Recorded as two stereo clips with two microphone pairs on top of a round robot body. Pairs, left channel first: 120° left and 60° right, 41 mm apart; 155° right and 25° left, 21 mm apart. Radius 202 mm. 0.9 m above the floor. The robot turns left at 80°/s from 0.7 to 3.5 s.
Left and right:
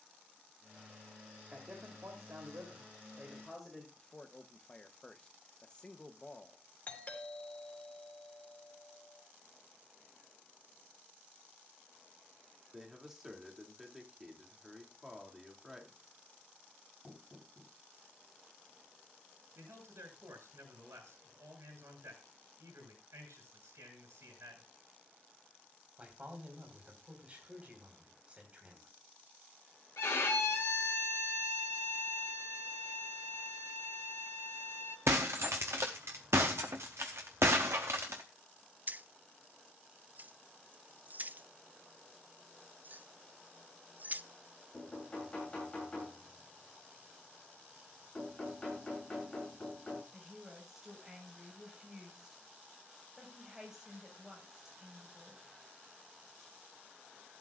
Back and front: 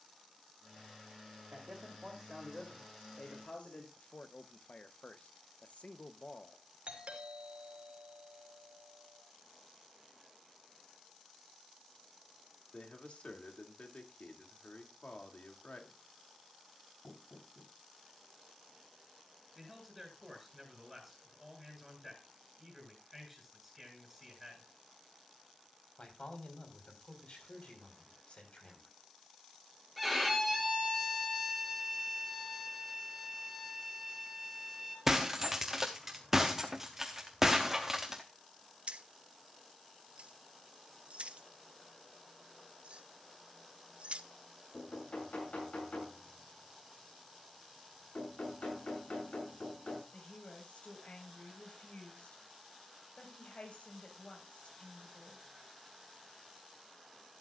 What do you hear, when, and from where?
1.5 s a man speaking: 10° left, 3.5 m; by 3.9 s 150° right, 3.5 m
4.0 s a man speaking: 175° right, 1.1 m
6.9 s a doorbell: 60° left, 4 m
12.7 s a man speaking: 140° right, 3 m
17.0 s knocking: 155° right, 8 m
19.6 s a man speaking: 60° right, 8.5 m
26.0 s a man speaking: 125° right, 5 m
30.0 s a violin: 115° left, 2 m
35.1 s breaking glass: 40° right, 0.6 m
38.9 s keys jangling: 10° right, 0.5 m
44.7 s knocking: 170° right, 9 m
50.1 s a woman speaking: 145° right, 6 m